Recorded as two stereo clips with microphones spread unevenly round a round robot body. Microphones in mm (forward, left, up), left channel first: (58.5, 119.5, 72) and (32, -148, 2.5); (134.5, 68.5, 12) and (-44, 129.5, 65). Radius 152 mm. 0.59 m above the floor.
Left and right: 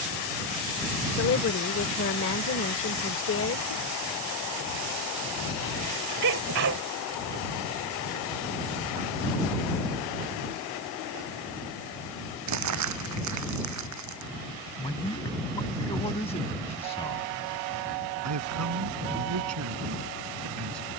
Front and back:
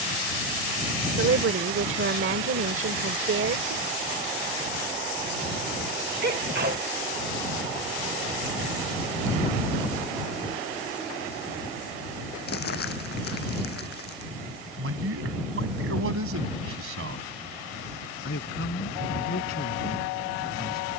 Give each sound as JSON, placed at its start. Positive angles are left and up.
{"t": 1.2, "sound": "a woman speaking", "azimuth_deg": 140}
{"t": 6.2, "sound": "a sneeze", "azimuth_deg": -140}
{"t": 12.5, "sound": "crumpling", "azimuth_deg": -75}
{"t": 14.8, "sound": "a man speaking", "azimuth_deg": 160}
{"t": 18.2, "sound": "a man speaking", "azimuth_deg": -65}